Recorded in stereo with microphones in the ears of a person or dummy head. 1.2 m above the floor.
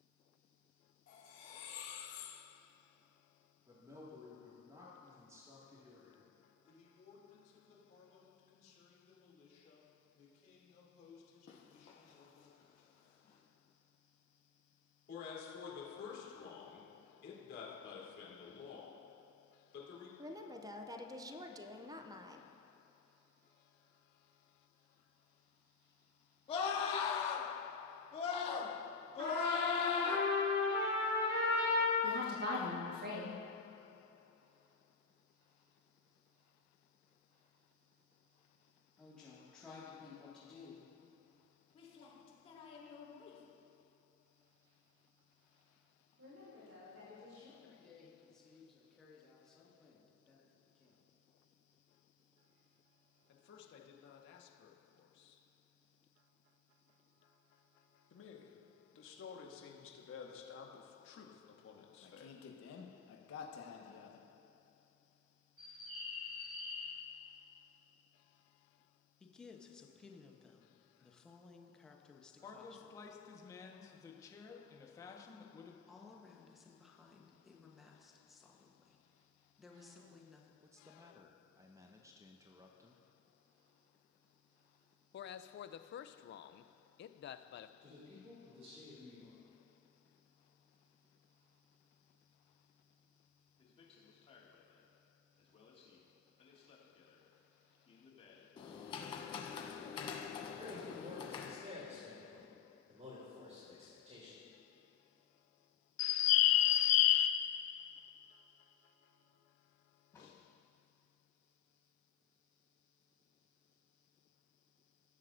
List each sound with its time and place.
1.1 s cutlery clinking: 55° left (ahead or behind), 2.5 m
3.7 s a man speaking: 20° right (ahead or behind), 2 m
6.7 s a man speaking: 40° left (ahead or behind), 3.5 m
11.5 s running footsteps: 50° left (ahead or behind), 2.5 m; by 13.4 s 35° left (ahead or behind), 4.5 m
15.1 s a man speaking: 60° left (ahead or behind), 3.5 m
20.2 s a woman speaking: 25° right (ahead or behind), 0.5 m
26.5 s a scream: 35° left (ahead or behind), 2 m
29.2 s a trumpet: 55° right (ahead or behind), 3 m
32.0 s a woman speaking: 50° right (ahead or behind), 1.6 m
39.0 s a woman speaking: 5° left (ahead or behind), 2.0 m
41.7 s a woman speaking: 35° left (ahead or behind), 3.5 m
46.2 s a woman speaking: 75° right (ahead or behind), 3.5 m
47.6 s a man speaking: centre (ahead or behind), 1.3 m
53.3 s a man speaking: 70° left (ahead or behind), 1.3 m
58.1 s a man speaking: 65° left (ahead or behind), 1.4 m
62.0 s a man speaking: 70° left (ahead or behind), 1.4 m
65.6 s a bird: 45° right (ahead or behind), 2 m
69.2 s a woman speaking: centre (ahead or behind), 0.9 m
72.4 s a man speaking: 20° left (ahead or behind), 1.3 m
75.9 s a woman speaking: 5° right (ahead or behind), 1.1 m
80.6 s a man speaking: 10° right (ahead or behind), 0.6 m
85.1 s a man speaking: 55° left (ahead or behind), 0.5 m
87.8 s a man speaking: 35° right (ahead or behind), 3 m
93.6 s a man speaking: 35° left (ahead or behind), 2 m
98.6 s typing on a keyboard: 30° left (ahead or behind), 1.7 m
100.6 s a man speaking: 30° right (ahead or behind), 3 m
106.0 s a bird: 80° left, 0.5 m
110.1 s a crack: 20° left (ahead or behind), 1.3 m